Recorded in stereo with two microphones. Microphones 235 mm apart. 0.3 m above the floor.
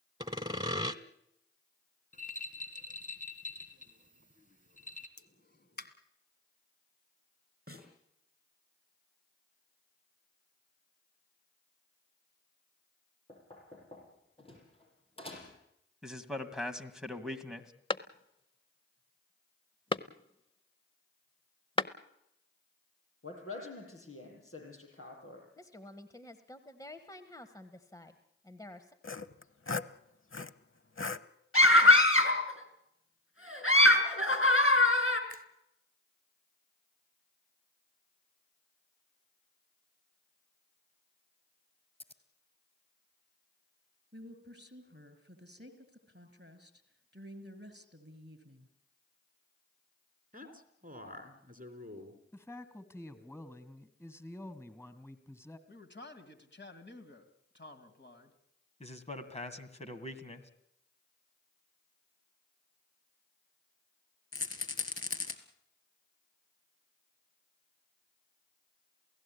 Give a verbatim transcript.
This is but a passing fit of weakness. What regiment is he in? Said Mister Calthorpe. Mister Wilmington has built a very fine house on this side, and there are some... We will pursue her for the sake of the contrast during the rest of the evening. Ants are, as a rule. The faculty of willing is the only one we possess. We were trying to get to Chattanooga, Tom replied. This is but a passing fit of weakness.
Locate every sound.
0.2 s sawing: 15° right (ahead or behind), 0.9 m
2.1 s a rattle: 35° left (ahead or behind), 2.5 m
5.2 s a pop: 45° left (ahead or behind), 1.4 m
7.7 s a snare drum: 45° right (ahead or behind), 4.5 m
13.3 s knocking: 25° left (ahead or behind), 6 m
16.0 s a man speaking: 5° right (ahead or behind), 2.0 m
17.9 s a clap: 20° left (ahead or behind), 0.7 m
23.2 s a woman speaking: 65° left (ahead or behind), 7.5 m
25.6 s a woman speaking: 15° left (ahead or behind), 1.2 m
29.0 s sawing: 60° left (ahead or behind), 0.7 m
31.5 s a scream: 60° left (ahead or behind), 4.5 m
35.3 s a finger snap: 40° right (ahead or behind), 2 m
42.0 s scissors: 25° left (ahead or behind), 2 m
44.1 s a woman speaking: 50° right (ahead or behind), 4 m
50.3 s a man speaking: 35° right (ahead or behind), 3.5 m
52.3 s a man speaking: 10° left (ahead or behind), 1.8 m
55.7 s a man speaking: 50° left (ahead or behind), 2 m
58.8 s a man speaking: 30° left (ahead or behind), 2 m
64.3 s a rattle: 70° left (ahead or behind), 1.9 m